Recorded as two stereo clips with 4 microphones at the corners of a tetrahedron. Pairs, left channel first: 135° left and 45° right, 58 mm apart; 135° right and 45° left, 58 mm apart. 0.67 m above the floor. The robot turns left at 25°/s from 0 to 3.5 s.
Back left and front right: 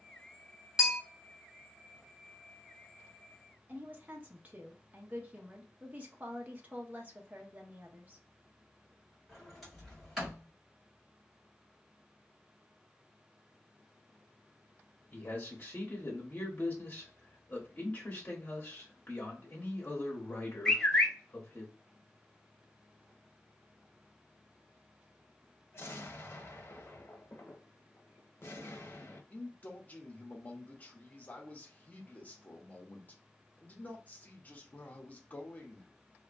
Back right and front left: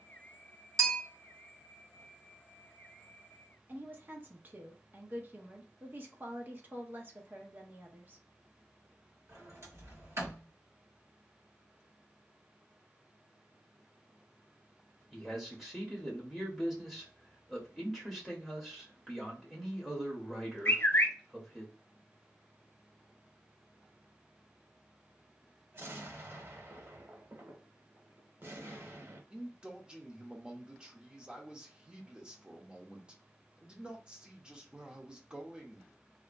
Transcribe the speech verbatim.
And he was handsome, too, and good-humored, though these qualities told less with her than the others. He has succeeded in the mere business of interesting us beyond any other writer of his. In dodging him among the trees, I was heedless for a moment. I did not see just where I was going.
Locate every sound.
0.8 s a bell: 35° left, 0.9 m; by 1.0 s 30° left, 0.9 m
3.7 s a woman speaking: 5° left, 0.7 m
9.3 s a sliding door: 45° left, 1.7 m
15.1 s a man speaking: 130° left, 1.0 m
20.6 s a bird: 150° right, 0.5 m
25.7 s an explosion: 90° left, 0.8 m
29.3 s a man speaking: 105° left, 0.8 m